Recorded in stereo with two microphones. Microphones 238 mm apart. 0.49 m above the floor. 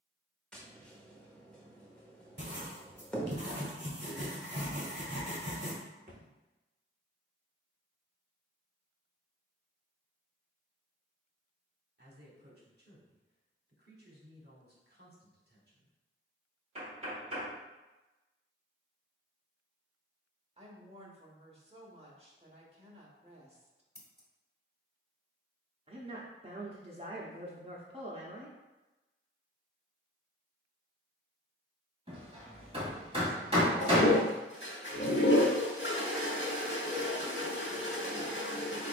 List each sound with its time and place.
0.5 s tapping: 5° left (ahead or behind), 1.1 m
2.4 s writing: 50° right (ahead or behind), 1.5 m
6.1 s a thud: 35° right (ahead or behind), 1.5 m
12.0 s a man speaking: 45° right (ahead or behind), 1.5 m
16.8 s knocking: 25° right (ahead or behind), 1.5 m
20.6 s a woman speaking: 25° right (ahead or behind), 1.3 m
23.9 s scissors: 45° left (ahead or behind), 1.2 m
25.9 s a woman speaking: 25° right (ahead or behind), 0.7 m
32.1 s hammering: 25° right (ahead or behind), 1.8 m
33.8 s a toilet flushing: 55° left (ahead or behind), 1.1 m